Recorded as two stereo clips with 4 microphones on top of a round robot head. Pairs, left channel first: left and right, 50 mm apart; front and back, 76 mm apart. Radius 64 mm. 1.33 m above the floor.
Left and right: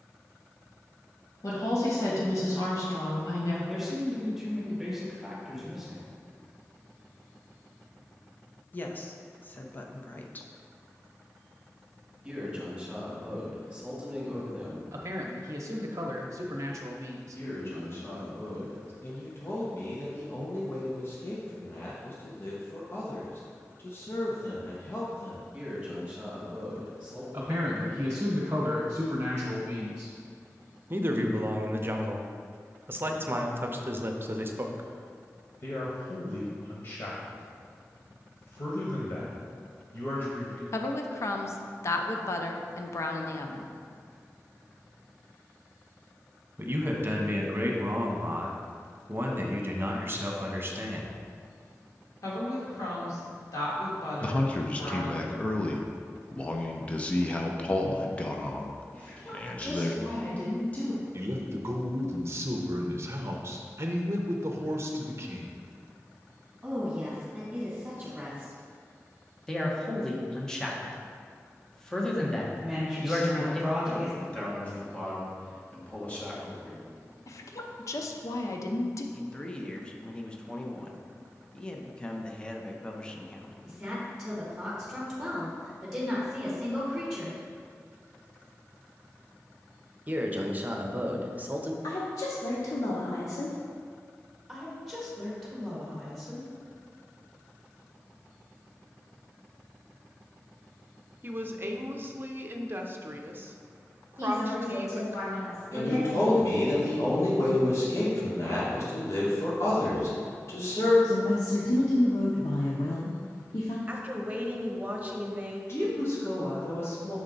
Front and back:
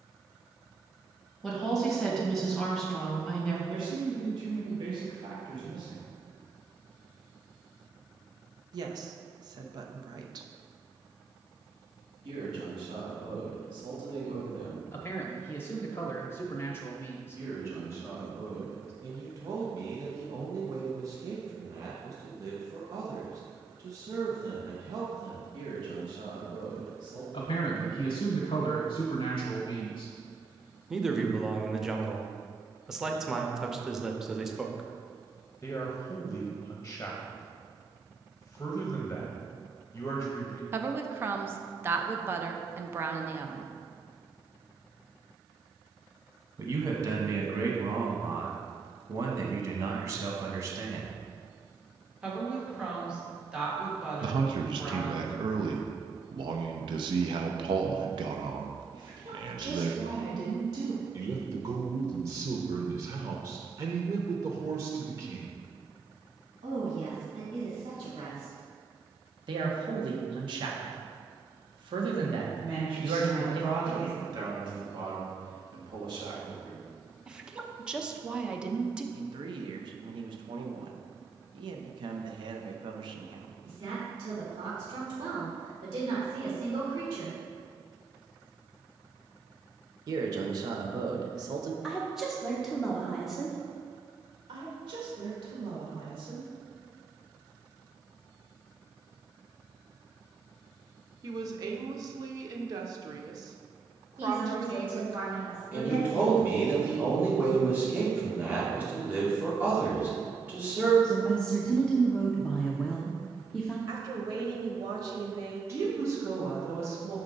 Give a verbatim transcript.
What Halsey said to Missus Armstrong, I never... There seem to be too many basic factors missing. Yes, said Button-Bright. Here, John Shaw bowed, sultaning over them. Apparently, he assumed the color had supernatural meanings. Here, John Shaw bowed. And you told me that the only way to escape from that was to live for others, to serve them and help them. Here, John Shaw bowed, sultaning. Apparently, he assumed the color had supernatural meanings. Neither of you belong in the jungle. A slight smile touched his lips as he spoke. They are wholly unshackled. Further than that, you are to repeat. Cover with crumbs, dot with butter, and brown in the oven. But you have done me a great wrong, Maud, one that you do not yourself understand. Cover with crumbs, dot with butter. The hunters came back early, longing to see how Paul had got on. To answer their... That's why I didn't do it. He left the gold and silver in his house, and he went with the horse to the king. Oh yes, and it is such a rest. They are wholly unshackled. Further than that, Manage you are to repeat down into the bottom and pull a shackle over you. I forget just why I didn't do it. In three years, when he was twenty-one, he had become the head of a publishing house. He sat till the clock struck twelve, but did not see a single creature. Here, John Shaw abode, Sultan. I have just learned to love Hyacinth. I have just learned to love Hyacinth. He was aimlessly industrious. And you told me that the only way to escape from that was to live for others, to serve. So as Sir Timotin rode by a well, he found... After waiting and watching in vain... Diabuscoa, though a small...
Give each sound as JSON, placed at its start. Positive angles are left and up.
{"t": 1.4, "sound": "a woman speaking", "azimuth_deg": 85, "distance_m": 1.8}
{"t": 3.7, "sound": "a man speaking", "azimuth_deg": -170, "distance_m": 1.5}
{"t": 8.7, "sound": "a woman speaking", "azimuth_deg": 145, "distance_m": 0.7}
{"t": 12.2, "sound": "a man speaking", "azimuth_deg": -160, "distance_m": 1.9}
{"t": 14.9, "sound": "a man speaking", "azimuth_deg": -65, "distance_m": 0.6}
{"t": 17.4, "sound": "a man speaking", "azimuth_deg": 125, "distance_m": 2.0}
{"t": 19.0, "sound": "a man speaking", "azimuth_deg": 135, "distance_m": 0.9}
{"t": 25.5, "sound": "a man speaking", "azimuth_deg": -165, "distance_m": 2.0}
{"t": 27.3, "sound": "a man speaking", "azimuth_deg": -25, "distance_m": 0.7}
{"t": 30.9, "sound": "a man speaking", "azimuth_deg": -100, "distance_m": 0.7}
{"t": 35.6, "sound": "a man speaking", "azimuth_deg": 60, "distance_m": 1.0}
{"t": 40.7, "sound": "a woman speaking", "azimuth_deg": 120, "distance_m": 0.7}
{"t": 46.6, "sound": "a man speaking", "azimuth_deg": -135, "distance_m": 1.0}
{"t": 52.2, "sound": "a woman speaking", "azimuth_deg": 100, "distance_m": 1.8}
{"t": 54.2, "sound": "a man speaking", "azimuth_deg": 155, "distance_m": 0.6}
{"t": 58.9, "sound": "a woman speaking", "azimuth_deg": 150, "distance_m": 1.7}
{"t": 61.1, "sound": "a man speaking", "azimuth_deg": -125, "distance_m": 0.6}
{"t": 66.6, "sound": "a woman speaking", "azimuth_deg": -155, "distance_m": 1.6}
{"t": 69.5, "sound": "a man speaking", "azimuth_deg": 170, "distance_m": 1.2}
{"t": 72.6, "sound": "a woman speaking", "azimuth_deg": -175, "distance_m": 2.0}
{"t": 74.2, "sound": "a man speaking", "azimuth_deg": 155, "distance_m": 2.0}
{"t": 77.3, "sound": "a woman speaking", "azimuth_deg": 100, "distance_m": 0.7}
{"t": 79.1, "sound": "a man speaking", "azimuth_deg": 165, "distance_m": 0.8}
{"t": 83.6, "sound": "a woman speaking", "azimuth_deg": -170, "distance_m": 1.4}
{"t": 90.1, "sound": "a man speaking", "azimuth_deg": -145, "distance_m": 0.8}
{"t": 91.8, "sound": "a woman speaking", "azimuth_deg": 90, "distance_m": 0.9}
{"t": 94.5, "sound": "a woman speaking", "azimuth_deg": 180, "distance_m": 2.0}
{"t": 101.2, "sound": "a woman speaking", "azimuth_deg": -140, "distance_m": 0.6}
{"t": 104.2, "sound": "a woman speaking", "azimuth_deg": 115, "distance_m": 2.5}
{"t": 105.7, "sound": "a man speaking", "azimuth_deg": 110, "distance_m": 2.5}
{"t": 111.0, "sound": "a woman speaking", "azimuth_deg": 80, "distance_m": 0.6}
{"t": 113.9, "sound": "a woman speaking", "azimuth_deg": -150, "distance_m": 1.1}
{"t": 115.7, "sound": "a woman speaking", "azimuth_deg": 125, "distance_m": 1.9}